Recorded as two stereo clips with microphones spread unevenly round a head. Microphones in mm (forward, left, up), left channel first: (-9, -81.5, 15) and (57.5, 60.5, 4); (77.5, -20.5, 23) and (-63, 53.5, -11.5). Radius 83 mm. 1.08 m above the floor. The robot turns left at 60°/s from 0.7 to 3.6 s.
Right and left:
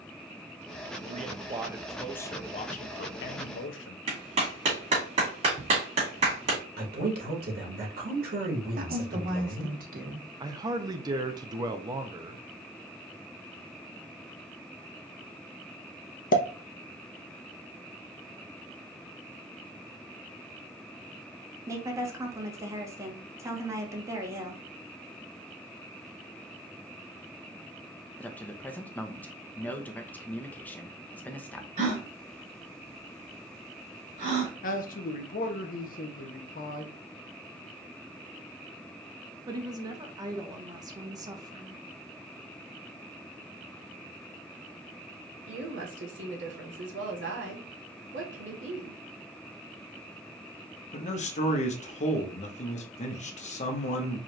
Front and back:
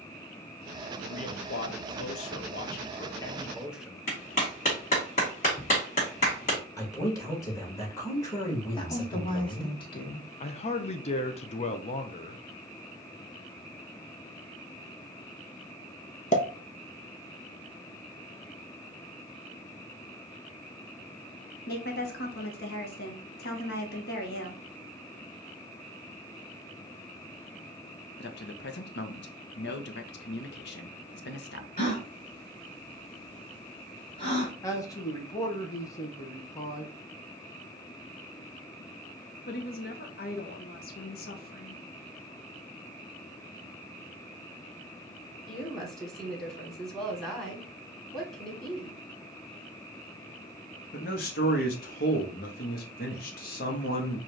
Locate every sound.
1.1 s a man speaking: 30° left, 0.7 m; by 4.0 s 125° right, 0.7 m
4.1 s a clap: 20° left, 2.5 m
6.8 s a man speaking: 45° left, 2.0 m
8.8 s a woman speaking: 35° left, 1.2 m
10.4 s a man speaking: 20° left, 0.5 m
16.3 s a pop: 80° right, 0.7 m
21.7 s a woman speaking: 5° right, 1.1 m
28.2 s a man speaking: 35° right, 0.7 m
31.8 s a gasp: 25° left, 2.5 m
34.6 s a man speaking: 105° right, 0.8 m
39.5 s a woman speaking: straight ahead, 0.8 m
45.5 s a woman speaking: 60° left, 2 m
50.9 s a man speaking: 70° right, 1.0 m